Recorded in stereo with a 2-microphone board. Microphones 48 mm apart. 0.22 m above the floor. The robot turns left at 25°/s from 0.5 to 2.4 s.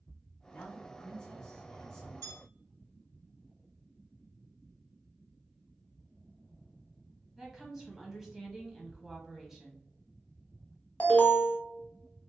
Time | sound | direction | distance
0.5 | a man speaking | 45° left | 1.7 m
2.2 | a bell | 70° right (ahead or behind) | 1.5 m
7.3 | a woman speaking | 5° right (ahead or behind) | 1.1 m
11.0 | an alarm | 35° left (ahead or behind) | 0.9 m